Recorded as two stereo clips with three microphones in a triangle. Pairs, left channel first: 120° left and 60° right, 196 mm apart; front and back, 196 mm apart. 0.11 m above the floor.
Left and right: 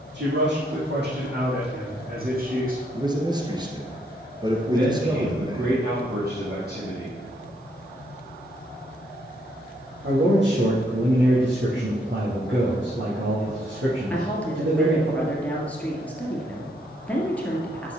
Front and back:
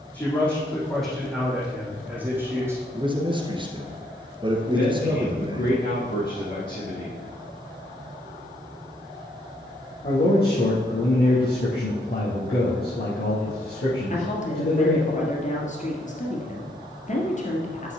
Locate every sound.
0.1 s a man speaking: 75° right, 4 m; by 2.8 s 105° right, 3.5 m
2.9 s a man speaking: 120° right, 1.9 m
4.7 s a man speaking: 25° right, 4.5 m
10.0 s a man speaking: 35° right, 4.5 m
14.1 s a woman speaking: 40° left, 2.5 m